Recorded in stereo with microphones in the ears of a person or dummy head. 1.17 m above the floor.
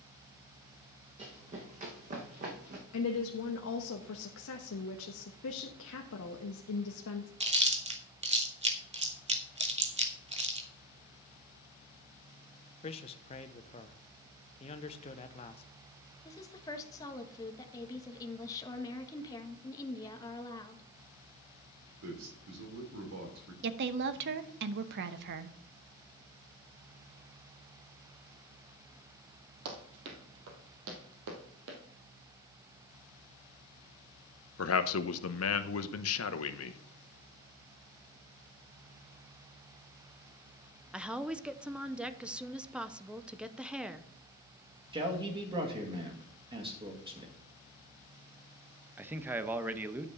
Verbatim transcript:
And it is one also for success in which a sufficient capital is indispensable. Precious prayed with her. He understood at last. This is the first solid food that babies of English or American parents in India are allowed. This is a LibriVox. Yet they loved her and were proud of her. Perhaps it was the man who has been shadowing me. I always get him on deck as soon as possible to get the hair. Shall he be brought here, ma'am? Asked Walter Smith. I think I have already alluded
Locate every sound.
1.2 s running footsteps: 25° right (ahead or behind), 2 m; by 2.8 s 45° right (ahead or behind), 3.5 m
2.9 s a woman speaking: 85° left, 1.1 m
7.4 s chewing: 25° right (ahead or behind), 1.1 m
12.8 s a man speaking: 30° left (ahead or behind), 0.7 m
16.2 s a woman speaking: 20° left (ahead or behind), 1.4 m
22.0 s a man speaking: 75° right (ahead or behind), 3 m
23.6 s a woman speaking: 60° right (ahead or behind), 0.8 m
29.6 s running footsteps: 55° right (ahead or behind), 2.5 m; by 31.8 s 60° right (ahead or behind), 2.5 m
34.6 s a man speaking: 75° left (ahead or behind), 0.8 m
40.9 s a woman speaking: 5° right (ahead or behind), 0.5 m
44.9 s a man speaking: 20° right (ahead or behind), 2.0 m
49.0 s a man speaking: 15° right (ahead or behind), 0.8 m